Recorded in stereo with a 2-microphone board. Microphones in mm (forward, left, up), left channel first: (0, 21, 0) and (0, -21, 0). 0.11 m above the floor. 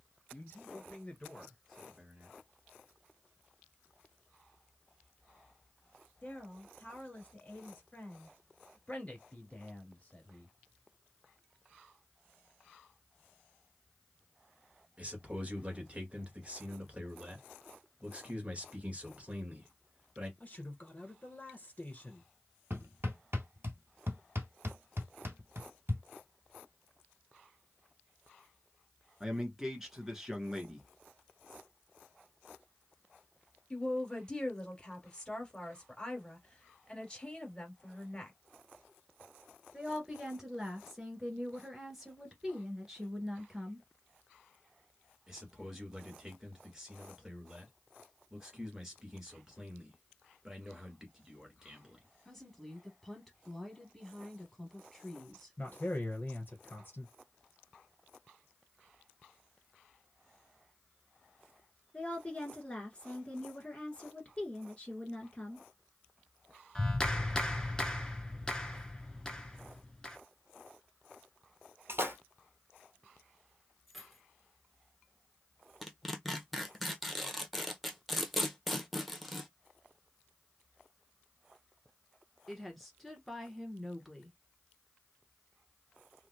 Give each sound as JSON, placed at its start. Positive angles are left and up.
{"t": 0.3, "sound": "a man speaking", "side_deg": 50, "distance_m": 2.0}
{"t": 6.2, "sound": "a woman speaking", "side_deg": 35, "distance_m": 2.0}
{"t": 8.9, "sound": "a man speaking", "side_deg": 30, "distance_m": 2.0}
{"t": 15.0, "sound": "a man speaking", "side_deg": -30, "distance_m": 1.6}
{"t": 20.4, "sound": "a man speaking", "side_deg": 30, "distance_m": 1.3}
{"t": 22.7, "sound": "hammering", "side_deg": -55, "distance_m": 1.7}
{"t": 29.2, "sound": "a man speaking", "side_deg": -5, "distance_m": 1.1}
{"t": 33.7, "sound": "a woman speaking", "side_deg": 20, "distance_m": 2.0}
{"t": 39.7, "sound": "a woman speaking", "side_deg": -10, "distance_m": 2.0}
{"t": 45.3, "sound": "a man speaking", "side_deg": -10, "distance_m": 1.6}
{"t": 52.2, "sound": "a woman speaking", "side_deg": 10, "distance_m": 2.0}
{"t": 55.6, "sound": "a man speaking", "side_deg": 40, "distance_m": 1.3}
{"t": 61.9, "sound": "a woman speaking", "side_deg": 25, "distance_m": 1.3}
{"t": 66.8, "sound": "a clap", "side_deg": 15, "distance_m": 0.8}
{"t": 71.9, "sound": "a splash", "side_deg": -60, "distance_m": 1.1}
{"t": 73.9, "sound": "keys jangling", "side_deg": 0, "distance_m": 1.2}
{"t": 75.8, "sound": "tearing paper", "side_deg": 0, "distance_m": 0.8}
{"t": 82.5, "sound": "a woman speaking", "side_deg": 5, "distance_m": 1.1}